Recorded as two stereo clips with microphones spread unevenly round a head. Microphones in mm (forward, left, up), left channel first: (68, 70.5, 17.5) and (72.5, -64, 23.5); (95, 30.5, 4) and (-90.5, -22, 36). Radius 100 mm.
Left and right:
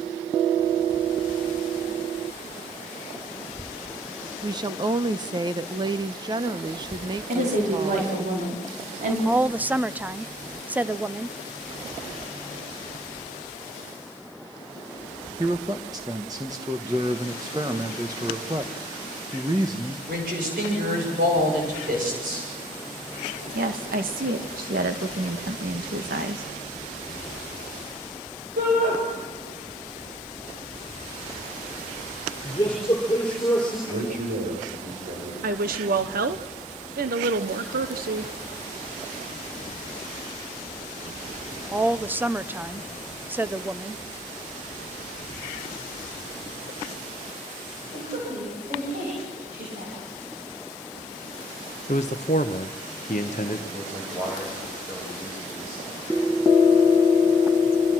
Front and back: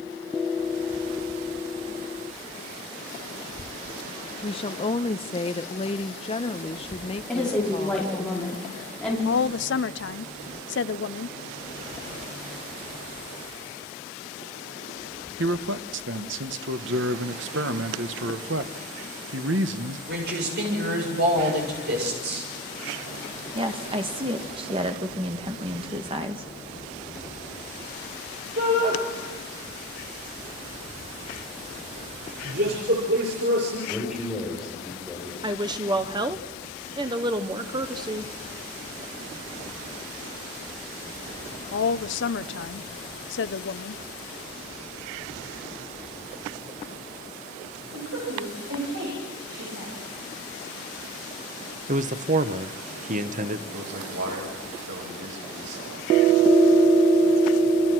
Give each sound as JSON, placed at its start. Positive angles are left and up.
{"t": 4.4, "sound": "a woman speaking", "azimuth_deg": -45, "distance_m": 0.9}
{"t": 7.3, "sound": "a woman speaking", "azimuth_deg": -70, "distance_m": 5.0}
{"t": 9.2, "sound": "a woman speaking", "azimuth_deg": -15, "distance_m": 0.8}
{"t": 15.4, "sound": "a man speaking", "azimuth_deg": -160, "distance_m": 1.3}
{"t": 20.1, "sound": "a woman speaking", "azimuth_deg": -130, "distance_m": 7.0}
{"t": 23.6, "sound": "a woman speaking", "azimuth_deg": -105, "distance_m": 1.9}
{"t": 28.6, "sound": "a shout", "azimuth_deg": -120, "distance_m": 5.5}
{"t": 32.4, "sound": "a man speaking", "azimuth_deg": 160, "distance_m": 6.0}
{"t": 33.9, "sound": "a man speaking", "azimuth_deg": -75, "distance_m": 7.0}
{"t": 35.4, "sound": "a woman speaking", "azimuth_deg": -100, "distance_m": 1.1}
{"t": 41.7, "sound": "a woman speaking", "azimuth_deg": -15, "distance_m": 1.0}
{"t": 47.9, "sound": "a woman speaking", "azimuth_deg": -145, "distance_m": 9.0}
{"t": 51.9, "sound": "a man speaking", "azimuth_deg": 145, "distance_m": 1.1}
{"t": 53.7, "sound": "a man speaking", "azimuth_deg": -165, "distance_m": 9.5}